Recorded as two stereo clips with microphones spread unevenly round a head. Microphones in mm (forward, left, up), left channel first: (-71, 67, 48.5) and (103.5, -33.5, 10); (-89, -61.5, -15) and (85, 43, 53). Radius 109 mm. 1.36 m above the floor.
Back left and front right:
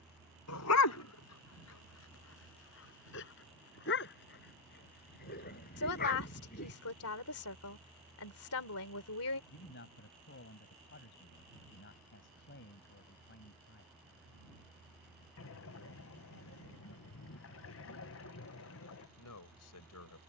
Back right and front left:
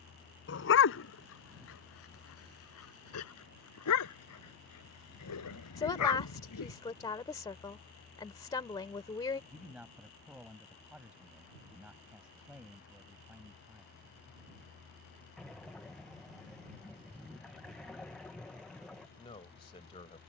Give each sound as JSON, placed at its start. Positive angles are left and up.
{"t": 0.5, "sound": "a dog barking", "azimuth_deg": 170}
{"t": 5.8, "sound": "a woman speaking", "azimuth_deg": 135}
{"t": 9.5, "sound": "a man speaking", "azimuth_deg": 115}
{"t": 15.4, "sound": "breathing", "azimuth_deg": 125}
{"t": 19.2, "sound": "a man speaking", "azimuth_deg": 140}